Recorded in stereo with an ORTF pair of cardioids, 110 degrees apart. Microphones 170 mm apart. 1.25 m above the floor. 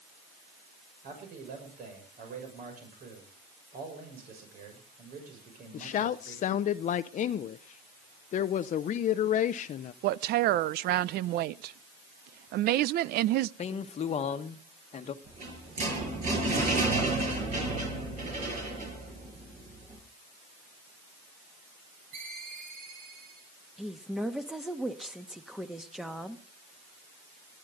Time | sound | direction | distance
1.0 | a man speaking | 60° right | 6.5 m
5.7 | a woman speaking | 50° left | 0.6 m
10.0 | a woman speaking | 70° right | 0.6 m
13.6 | a man speaking | 40° left | 1.2 m
15.2 | a rattle | 45° right | 6.5 m
22.1 | a ringtone | 55° right | 8.5 m
23.8 | a woman speaking | 5° right | 1.4 m